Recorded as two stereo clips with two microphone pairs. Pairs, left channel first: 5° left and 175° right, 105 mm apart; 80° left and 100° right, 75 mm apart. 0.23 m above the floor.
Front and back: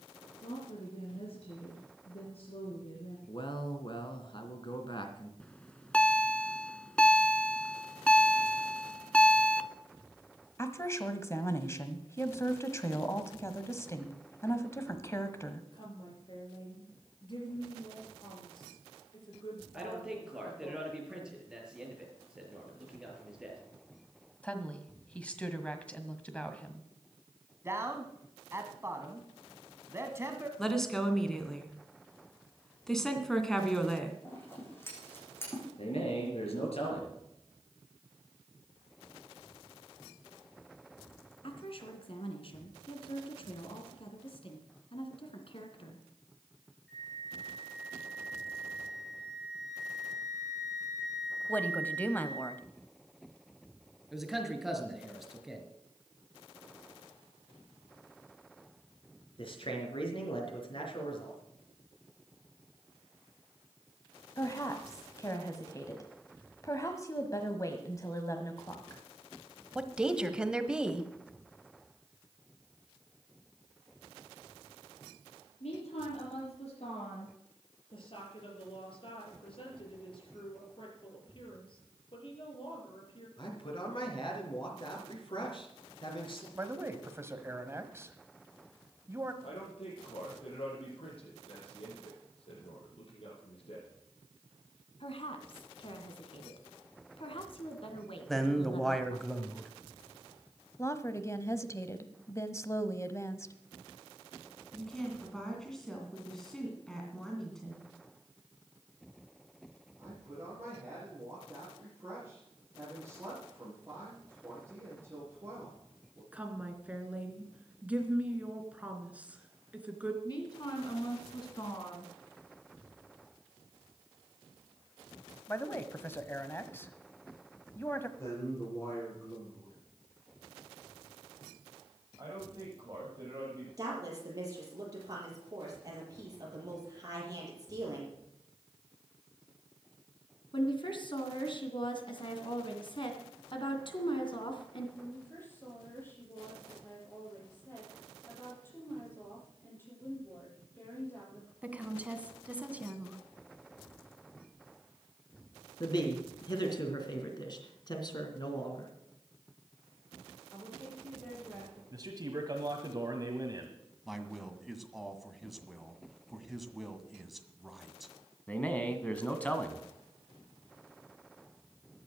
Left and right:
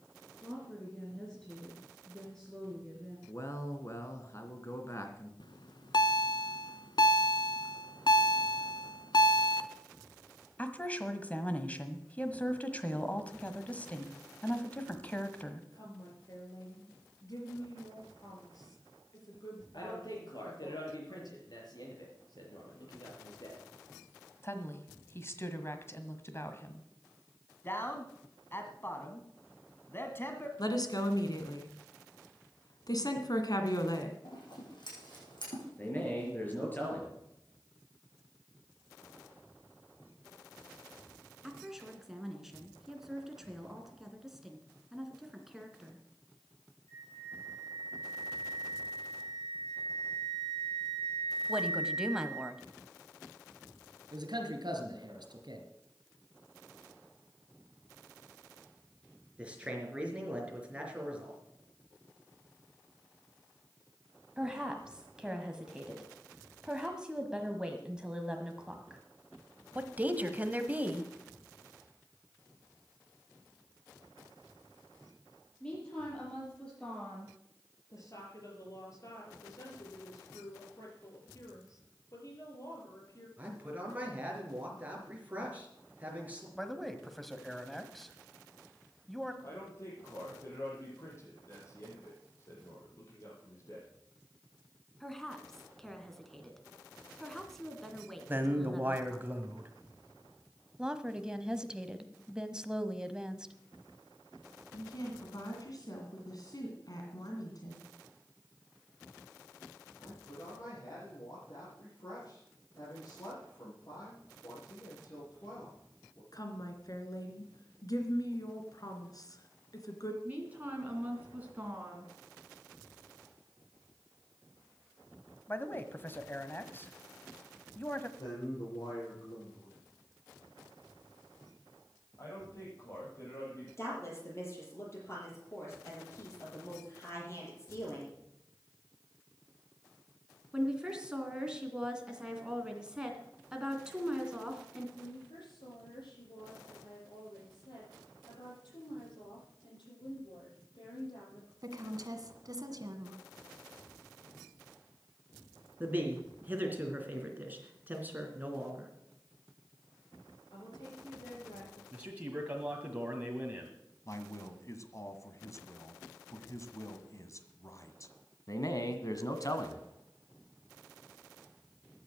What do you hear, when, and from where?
0.4 s a woman speaking: straight ahead, 3.5 m
3.3 s a man speaking: 35° left, 2.5 m
5.4 s a bell: 90° left, 0.6 m
10.6 s a woman speaking: 35° left, 1.4 m
15.7 s a woman speaking: 50° left, 5 m
19.7 s a man speaking: 105° left, 6 m
24.4 s a woman speaking: 80° left, 1.8 m
27.6 s a man speaking: 130° left, 1.5 m
30.6 s a woman speaking: 95° left, 2 m
34.2 s scissors: 75° left, 7 m
35.8 s a man speaking: 20° left, 5 m
41.4 s a woman speaking: 15° right, 3 m
46.9 s a flute: 95° left, 6 m
51.5 s a woman speaking: 35° right, 1.0 m
54.1 s a man speaking: 85° right, 3 m
59.4 s a man speaking: 25° right, 4 m
64.4 s a woman speaking: 25° right, 1.4 m
69.8 s a woman speaking: 110° right, 1.2 m
75.6 s a woman speaking: 5° left, 7 m
77.9 s a woman speaking: 40° left, 5 m
83.4 s a man speaking: 30° right, 4 m
86.5 s a man speaking: 170° left, 1.5 m
89.4 s a man speaking: 30° left, 7 m
95.0 s a woman speaking: 5° right, 2.0 m
98.3 s a man speaking: 80° right, 1.3 m
100.8 s a woman speaking: 30° right, 1.1 m
104.7 s a woman speaking: 90° left, 2.5 m
110.0 s a man speaking: 115° left, 8 m
116.3 s a woman speaking: 115° left, 2.5 m
120.2 s a woman speaking: 35° right, 3 m
125.5 s a man speaking: 55° left, 1.1 m
128.2 s a man speaking: 70° left, 7 m
132.2 s a man speaking: 130° left, 8.5 m
133.8 s a woman speaking: 135° left, 7.5 m
140.5 s a woman speaking: 20° right, 3 m
145.0 s a woman speaking: 75° left, 7 m
151.6 s a woman speaking: 100° right, 1.9 m
155.8 s a man speaking: 35° right, 3 m
160.5 s a woman speaking: 105° left, 9.5 m
161.9 s a man speaking: 155° right, 1.7 m
164.1 s a man speaking: 100° left, 1.7 m
168.5 s a man speaking: 80° left, 1.8 m